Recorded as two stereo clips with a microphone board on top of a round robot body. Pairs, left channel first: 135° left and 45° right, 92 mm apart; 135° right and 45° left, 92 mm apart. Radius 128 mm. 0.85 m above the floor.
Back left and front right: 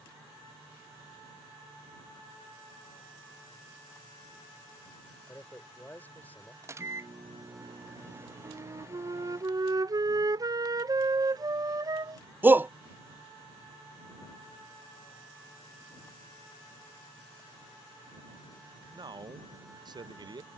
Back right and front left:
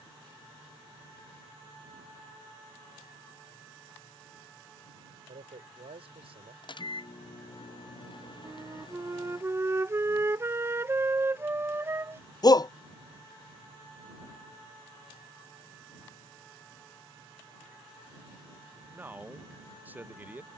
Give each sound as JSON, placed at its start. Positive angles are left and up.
{"t": 5.3, "sound": "a man speaking", "azimuth_deg": 60}
{"t": 6.6, "sound": "a microwave", "azimuth_deg": -105}
{"t": 8.4, "sound": "a flute", "azimuth_deg": -10}
{"t": 12.4, "sound": "a shout", "azimuth_deg": -110}
{"t": 18.9, "sound": "a man speaking", "azimuth_deg": -20}